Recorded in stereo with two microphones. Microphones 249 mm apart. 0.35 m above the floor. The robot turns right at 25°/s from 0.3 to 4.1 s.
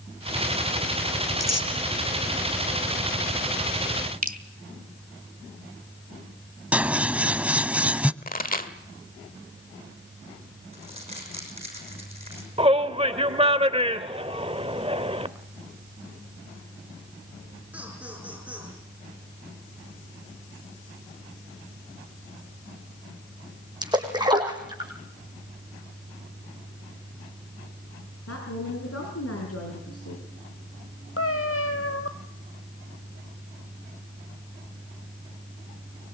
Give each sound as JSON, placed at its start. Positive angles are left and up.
{"t": 1.3, "sound": "tearing paper", "side_deg": 30, "distance_m": 5.0}
{"t": 4.2, "sound": "dripping", "side_deg": -35, "distance_m": 1.7}
{"t": 6.7, "sound": "scissors", "side_deg": -5, "distance_m": 0.6}
{"t": 8.2, "sound": "a pop", "side_deg": 35, "distance_m": 1.4}
{"t": 10.7, "sound": "crumpling", "side_deg": -25, "distance_m": 6.0}
{"t": 12.6, "sound": "a shout", "side_deg": -25, "distance_m": 1.3}
{"t": 17.7, "sound": "laughter", "side_deg": -5, "distance_m": 6.0}
{"t": 23.8, "sound": "a splash", "side_deg": -15, "distance_m": 4.0}
{"t": 28.3, "sound": "a woman speaking", "side_deg": 75, "distance_m": 5.0}
{"t": 31.2, "sound": "a cat meowing", "side_deg": 60, "distance_m": 1.4}